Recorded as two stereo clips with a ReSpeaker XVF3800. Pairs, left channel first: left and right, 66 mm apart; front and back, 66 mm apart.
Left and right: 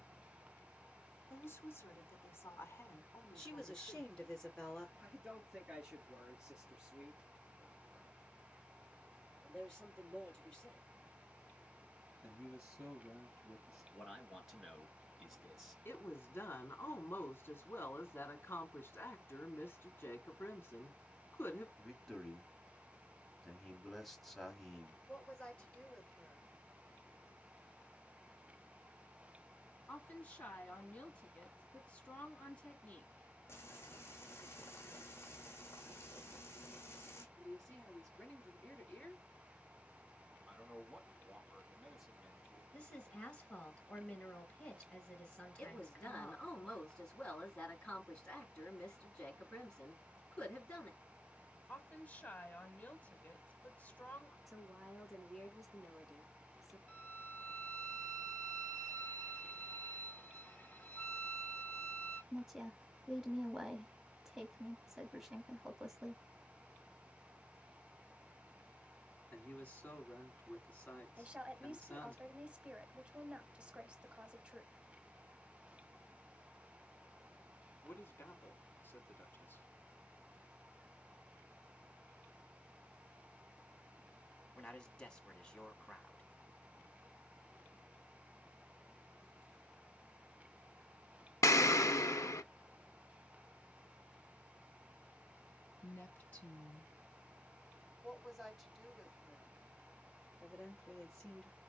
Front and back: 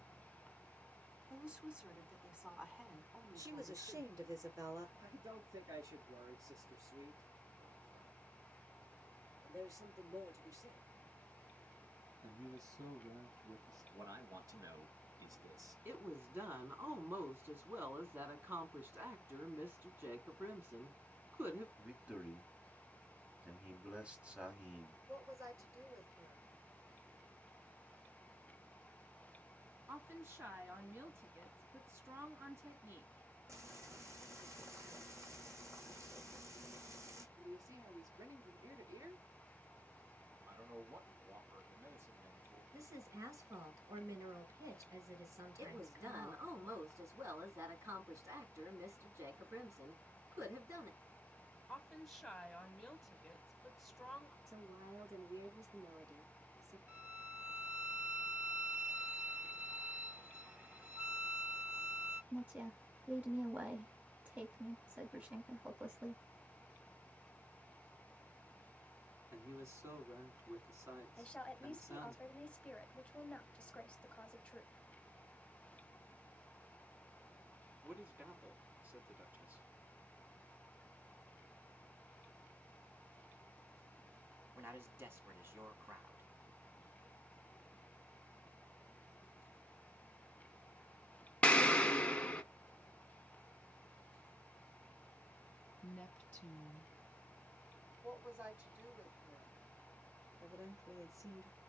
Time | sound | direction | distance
1.3 | a woman speaking | 115° left | 1.8 m
3.4 | a woman speaking | 170° left | 2.5 m
5.0 | a man speaking | 165° right | 3 m
9.4 | a man speaking | 170° left | 3.5 m
12.2 | a man speaking | 160° right | 3.5 m
13.9 | a man speaking | 175° right | 2.5 m
15.8 | a woman speaking | 135° left | 2 m
21.8 | a man speaking | 175° left | 1.1 m
25.1 | a woman speaking | 165° left | 3 m
29.9 | a woman speaking | 150° left | 1.6 m
33.5 | frying | 140° left | 1.7 m
37.4 | a woman speaking | 175° left | 3.5 m
40.4 | a man speaking | 165° right | 1.7 m
42.7 | a woman speaking | 165° left | 3 m
45.6 | a woman speaking | 165° left | 2.5 m
51.7 | a woman speaking | 85° left | 1.2 m
54.5 | a woman speaking | straight behind | 2.5 m
56.9 | a violin | 140° left | 1.0 m
62.3 | a woman speaking | 165° right | 1.0 m
69.3 | a man speaking | 155° left | 2 m
71.2 | a woman speaking | 45° right | 1.0 m
77.8 | a man speaking | 130° left | 1.6 m
84.5 | a man speaking | 160° left | 1.4 m
91.4 | an explosion | 65° left | 0.6 m
95.8 | a woman speaking | 50° left | 1.5 m
98.0 | a woman speaking | 170° right | 1.7 m
100.4 | a woman speaking | 175° left | 3 m